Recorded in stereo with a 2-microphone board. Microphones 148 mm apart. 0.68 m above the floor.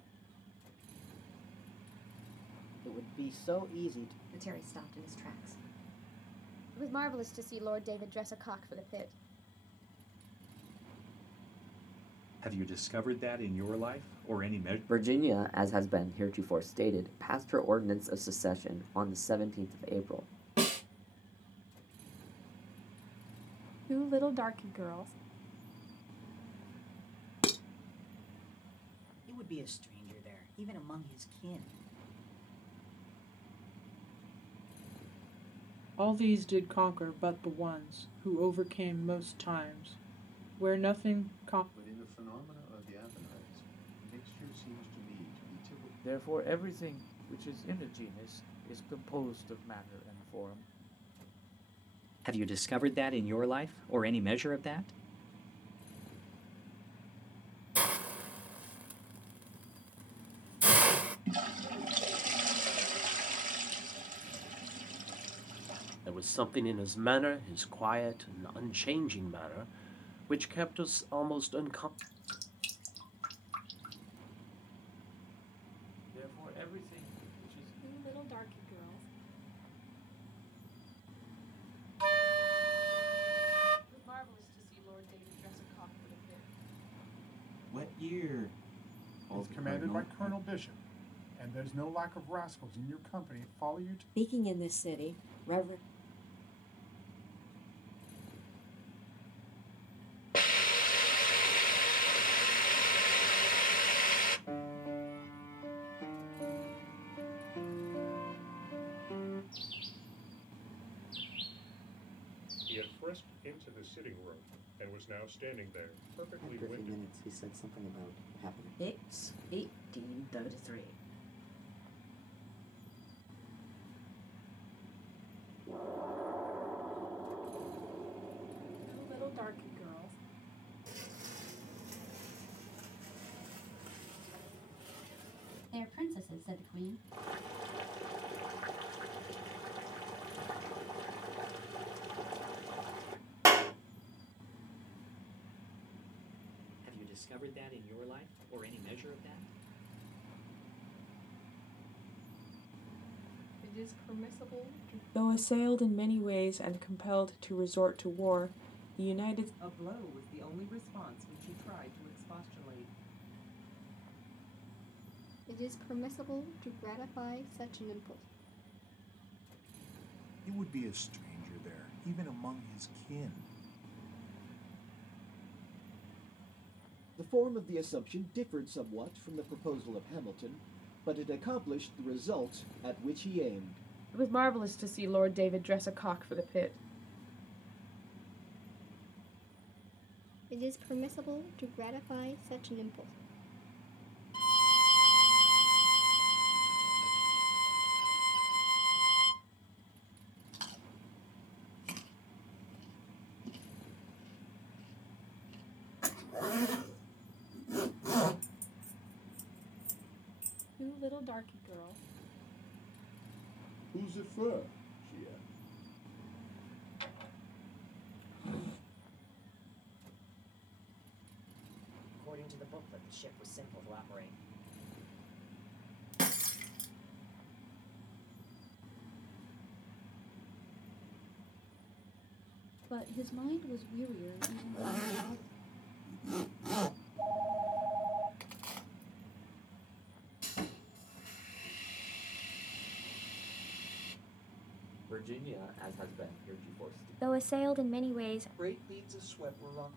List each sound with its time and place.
2.8 s a man speaking: 30° left (ahead or behind), 0.7 m
4.3 s a woman speaking: 20° right (ahead or behind), 1.1 m
6.8 s a woman speaking: 25° right (ahead or behind), 0.5 m
12.4 s a man speaking: 25° right (ahead or behind), 1.0 m
14.9 s a man speaking: 20° right (ahead or behind), 0.7 m
20.6 s a snare drum: 50° right (ahead or behind), 2 m
23.9 s a woman speaking: 20° right (ahead or behind), 0.6 m
27.4 s dishes clattering: 40° left (ahead or behind), 0.5 m
29.3 s a man speaking: 5° left (ahead or behind), 1.7 m
36.0 s a woman speaking: 45° right (ahead or behind), 0.8 m
41.7 s a man speaking: 10° left (ahead or behind), 3 m
46.0 s a man speaking: 25° left (ahead or behind), 0.7 m
52.2 s a man speaking: centre (ahead or behind), 0.5 m
57.8 s a hiss: 10° right (ahead or behind), 0.5 m
61.3 s a toilet flushing: 60° right (ahead or behind), 0.8 m
66.1 s a man speaking: 10° right (ahead or behind), 0.6 m
72.0 s dripping: 45° right (ahead or behind), 1.4 m
76.1 s a man speaking: 30° right (ahead or behind), 3.5 m
77.8 s a woman speaking: 65° left (ahead or behind), 1.6 m
82.0 s a flute: 35° right (ahead or behind), 1.7 m
83.9 s a woman speaking: 5° left (ahead or behind), 3.5 m
87.7 s a man speaking: 45° right (ahead or behind), 3 m
89.3 s a man speaking: 5° right (ahead or behind), 0.9 m
94.2 s a woman speaking: 45° left (ahead or behind), 0.7 m
100.3 s a hiss: 70° left (ahead or behind), 0.8 m
104.5 s a piano: 20° left (ahead or behind), 1.1 m
109.5 s a bird: 35° left (ahead or behind), 0.7 m
112.7 s a man speaking: 60° right (ahead or behind), 1.8 m
116.4 s a man speaking: 35° right (ahead or behind), 1.9 m
118.8 s a woman speaking: 20° left (ahead or behind), 1.4 m
125.7 s an explosion: 10° right (ahead or behind), 1.2 m
128.9 s a woman speaking: 25° right (ahead or behind), 2 m
130.9 s footsteps: 60° right (ahead or behind), 2 m; by 135.6 s 30° right (ahead or behind), 4 m
135.7 s a woman speaking: 35° right (ahead or behind), 4 m
137.1 s boiling: 30° right (ahead or behind), 3.5 m
143.4 s a clap: 20° right (ahead or behind), 1.2 m
146.8 s a man speaking: 60° right (ahead or behind), 1.7 m
153.6 s a woman speaking: 10° left (ahead or behind), 3.5 m
155.2 s a woman speaking: 35° left (ahead or behind), 0.7 m
159.6 s a woman speaking: 20° right (ahead or behind), 3 m
165.5 s a woman speaking: 25° left (ahead or behind), 1.1 m
170.5 s a man speaking: 20° right (ahead or behind), 0.7 m
177.2 s a man speaking: 35° right (ahead or behind), 0.8 m
184.1 s a woman speaking: 10° right (ahead or behind), 0.6 m
190.5 s a woman speaking: 50° right (ahead or behind), 0.7 m
194.3 s a violin: 30° left (ahead or behind), 0.6 m
200.5 s chewing: 60° right (ahead or behind), 1.3 m
206.0 s a zipper: 20° left (ahead or behind), 2 m
208.4 s keys jangling: 50° right (ahead or behind), 2.0 m
210.8 s a woman speaking: 45° left (ahead or behind), 1.0 m
213.9 s a man speaking: 50° left (ahead or behind), 0.9 m
217.0 s a drawer: 40° left (ahead or behind), 2 m
222.2 s a man speaking: 30° right (ahead or behind), 2.5 m
226.1 s breaking glass: 65° right (ahead or behind), 1.3 m
232.9 s a woman speaking: 35° left (ahead or behind), 1.0 m
234.4 s a zipper: 5° left (ahead or behind), 0.8 m
237.0 s a phone ringing: 25° right (ahead or behind), 0.7 m
238.4 s a crack: 10° left (ahead or behind), 2.5 m
240.4 s sawing: 70° left (ahead or behind), 1.2 m
245.1 s a man speaking: 25° right (ahead or behind), 3 m
247.2 s a woman speaking: 5° right (ahead or behind), 0.5 m
248.6 s a woman speaking: 30° right (ahead or behind), 3 m